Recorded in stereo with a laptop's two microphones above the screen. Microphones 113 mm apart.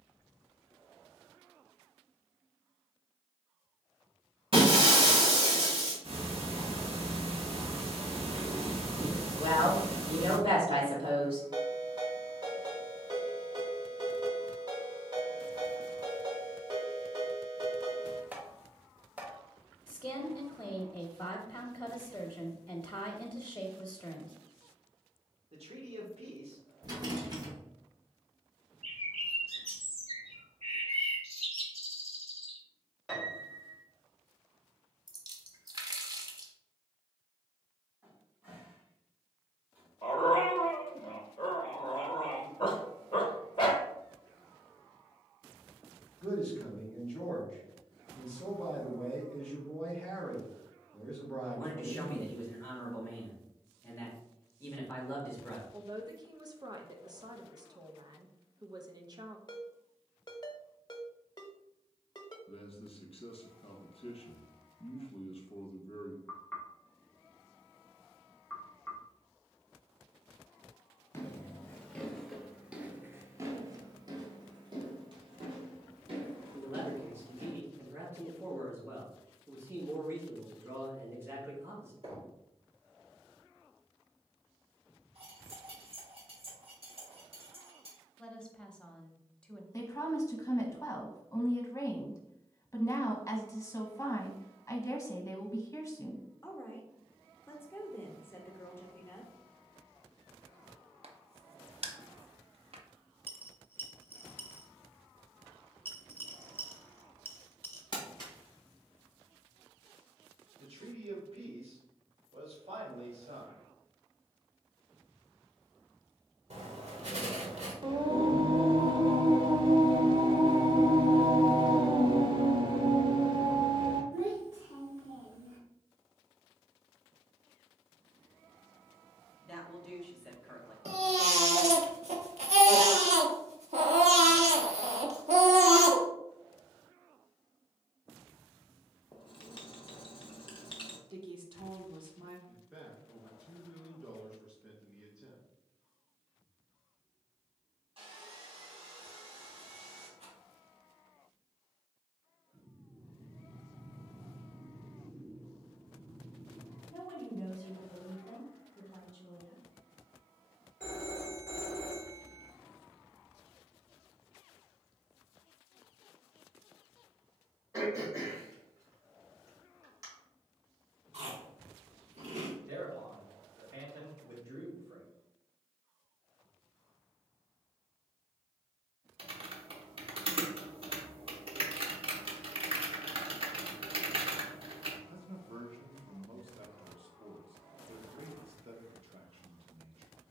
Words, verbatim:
Well, you know best, I suppose. Skin and clean a five-pound cut of sturgeon and tie into shape with string. The Treaty of Peace? Good is coming, and George. And so, by the way, is your boy Harry. There's a bride. I wanted to show me that he was an honorable man, and that even if I loved his brother. Although the king was frightened at the sight of this tall man, who was an enchantment. But as this excessive competition usually is for the very... forward as well. It would seem more reasonable to draw an exactly opposite. Let us pass on to an... They promised to come at twelve, only it rained. But now, as it is so fine, I dare say they will be here soon. All right, let's go then, said the girl, jumping up. The Treaty of Peace was finally signed. That will do, she said curtly. Dickie's tone was my... In fact, over two million dollars were spent in the attempt. No one who knows her will believe them, replied Julia. Thereupon, the Phantom withdrew the fray. Plasma virgin from most outdoor sports, they're a great aesthetic attraction to nature.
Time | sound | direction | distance
4.5 | breaking glass | 50° right (ahead or behind) | 1.5 m
6.0 | ticking | 60° right (ahead or behind) | 1.8 m
9.4 | a woman speaking | 55° right (ahead or behind) | 2 m
11.5 | a ringtone | 45° right (ahead or behind) | 1.2 m
18.3 | tapping | 15° right (ahead or behind) | 0.5 m
19.9 | a woman speaking | 25° left (ahead or behind) | 0.8 m
25.5 | a man speaking | 70° right (ahead or behind) | 1.1 m
26.8 | a rattle | 40° right (ahead or behind) | 1.0 m
28.8 | a bird | 70° right (ahead or behind) | 1.1 m
33.1 | a piano | 5° right (ahead or behind) | 1.6 m
35.1 | a splash | 40° right (ahead or behind) | 1.0 m
38.0 | a cupboard door | 15° right (ahead or behind) | 1.4 m
40.0 | a dog barking | 45° left (ahead or behind) | 0.8 m
46.2 | a man speaking | 5° left (ahead or behind) | 0.9 m
51.5 | a man speaking | 25° left (ahead or behind) | 1.4 m
55.7 | a man speaking | 40° right (ahead or behind) | 0.5 m
59.5 | a ringtone | 40° left (ahead or behind) | 0.8 m
62.5 | a man speaking | 60° left (ahead or behind) | 0.8 m
66.3 | knocking | 20° left (ahead or behind) | 1.0 m
71.1 | footsteps | 25° left (ahead or behind) | 1.3 m
76.5 | a man speaking | 20° right (ahead or behind) | 1.5 m
82.0 | knocking | 60° right (ahead or behind) | 2.5 m
85.2 | cutlery clinking | 65° right (ahead or behind) | 2 m
88.2 | a woman speaking | 10° left (ahead or behind) | 0.9 m
89.7 | a woman speaking | 30° left (ahead or behind) | 1.1 m
96.4 | a woman speaking | 20° left (ahead or behind) | 0.9 m
101.0 | a crack | 60° right (ahead or behind) | 0.5 m
103.3 | a dropped coin | 20° left (ahead or behind) | 0.8 m
107.9 | crumpling | 40° left (ahead or behind) | 1.3 m
110.6 | a man speaking | 70° right (ahead or behind) | 1.6 m
116.5 | writing | 80° right | 1.2 m
117.8 | singing | 45° right (ahead or behind) | 0.9 m
124.1 | a child speaking | 25° right (ahead or behind) | 2 m
129.4 | a woman speaking | 5° left (ahead or behind) | 1.0 m
130.8 | a baby crying | 80° right | 0.8 m
139.1 | writing | 50° left (ahead or behind) | 0.6 m
141.1 | a woman speaking | 45° right (ahead or behind) | 0.9 m
142.5 | a man speaking | 5° right (ahead or behind) | 0.8 m
148.0 | sawing | 55° right (ahead or behind) | 1.6 m
150.2 | a rattle | 70° right (ahead or behind) | 2.0 m
152.5 | breathing | 35° left (ahead or behind) | 1.5 m
156.9 | a woman speaking | 25° left (ahead or behind) | 1.1 m
160.8 | a phone ringing | 15° left (ahead or behind) | 1.5 m
167.7 | throat clearing | 30° right (ahead or behind) | 1.7 m
171.1 | chewing | 80° right | 2.5 m
172.7 | a man speaking | 25° right (ahead or behind) | 2 m
179.2 | typing on a keyboard | 55° right (ahead or behind) | 0.8 m
185.1 | a man speaking | 65° right (ahead or behind) | 0.9 m